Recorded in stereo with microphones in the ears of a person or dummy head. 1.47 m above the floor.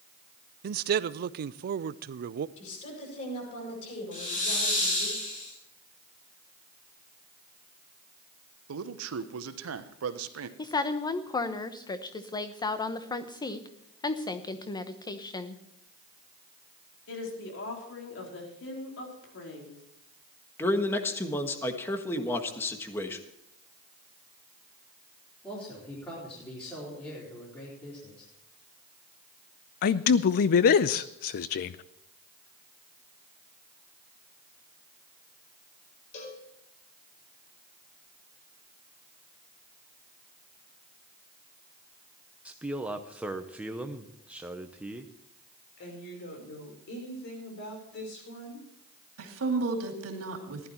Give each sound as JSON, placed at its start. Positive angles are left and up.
{"t": 0.6, "sound": "a man speaking", "side_deg": -50, "distance_m": 0.5}
{"t": 2.6, "sound": "a woman speaking", "side_deg": 45, "distance_m": 8.0}
{"t": 4.1, "sound": "a hiss", "side_deg": 40, "distance_m": 3.0}
{"t": 8.7, "sound": "a man speaking", "side_deg": -90, "distance_m": 1.0}
{"t": 10.6, "sound": "a woman speaking", "side_deg": 20, "distance_m": 1.0}
{"t": 17.1, "sound": "a woman speaking", "side_deg": 80, "distance_m": 4.5}
{"t": 20.6, "sound": "a man speaking", "side_deg": 20, "distance_m": 1.4}
{"t": 25.4, "sound": "a man speaking", "side_deg": 20, "distance_m": 4.0}
{"t": 29.8, "sound": "a man speaking", "side_deg": 50, "distance_m": 0.6}
{"t": 36.1, "sound": "a cowbell", "side_deg": 50, "distance_m": 5.0}
{"t": 42.5, "sound": "a man speaking", "side_deg": -10, "distance_m": 0.7}
{"t": 45.8, "sound": "a woman speaking", "side_deg": 65, "distance_m": 4.5}
{"t": 49.2, "sound": "a woman speaking", "side_deg": -80, "distance_m": 2.5}